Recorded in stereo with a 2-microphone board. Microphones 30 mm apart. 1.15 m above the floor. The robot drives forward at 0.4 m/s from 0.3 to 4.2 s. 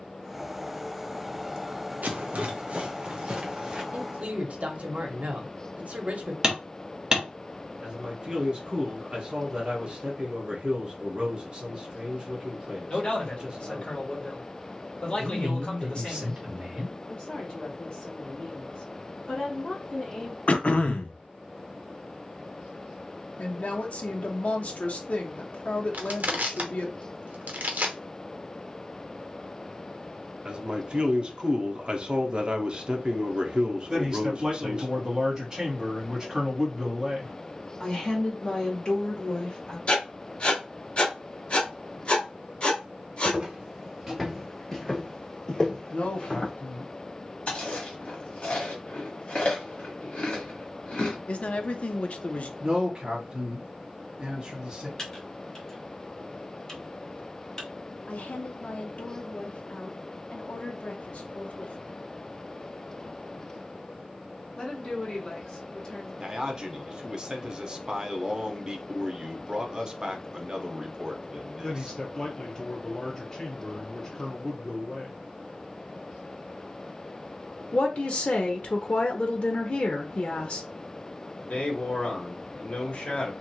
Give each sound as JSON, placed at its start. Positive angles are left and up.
{"t": 2.0, "sound": "a rattle", "side_deg": -65, "distance_m": 0.6}
{"t": 3.9, "sound": "a man speaking", "side_deg": -60, "distance_m": 0.9}
{"t": 6.4, "sound": "hammering", "side_deg": -25, "distance_m": 1.1}
{"t": 7.8, "sound": "a man speaking", "side_deg": -35, "distance_m": 1.4}
{"t": 12.9, "sound": "a man speaking", "side_deg": 35, "distance_m": 1.5}
{"t": 15.2, "sound": "a man speaking", "side_deg": -25, "distance_m": 1.3}
{"t": 17.1, "sound": "a woman speaking", "side_deg": 30, "distance_m": 1.7}
{"t": 20.5, "sound": "throat clearing", "side_deg": 50, "distance_m": 0.5}
{"t": 23.4, "sound": "a woman speaking", "side_deg": 55, "distance_m": 0.9}
{"t": 25.9, "sound": "crushing", "side_deg": -75, "distance_m": 0.7}
{"t": 30.4, "sound": "a man speaking", "side_deg": -35, "distance_m": 0.7}
{"t": 33.9, "sound": "a man speaking", "side_deg": -20, "distance_m": 1.9}
{"t": 37.8, "sound": "a woman speaking", "side_deg": 25, "distance_m": 1.6}
{"t": 39.9, "sound": "writing", "side_deg": 40, "distance_m": 1.0}
{"t": 43.2, "sound": "footsteps", "side_deg": -30, "distance_m": 1.2}
{"t": 45.9, "sound": "a man speaking", "side_deg": 55, "distance_m": 0.9}
{"t": 47.5, "sound": "chewing", "side_deg": 40, "distance_m": 1.6}
{"t": 51.3, "sound": "a man speaking", "side_deg": 45, "distance_m": 0.6}
{"t": 52.6, "sound": "a man speaking", "side_deg": -30, "distance_m": 1.5}
{"t": 55.0, "sound": "typing on a keyboard", "side_deg": 15, "distance_m": 1.0}
{"t": 58.1, "sound": "a woman speaking", "side_deg": 55, "distance_m": 0.8}
{"t": 64.6, "sound": "a woman speaking", "side_deg": 25, "distance_m": 1.6}
{"t": 66.2, "sound": "a man speaking", "side_deg": -30, "distance_m": 0.7}
{"t": 71.6, "sound": "a man speaking", "side_deg": 15, "distance_m": 0.6}
{"t": 77.7, "sound": "a woman speaking", "side_deg": 50, "distance_m": 0.6}
{"t": 81.4, "sound": "a man speaking", "side_deg": 50, "distance_m": 1.3}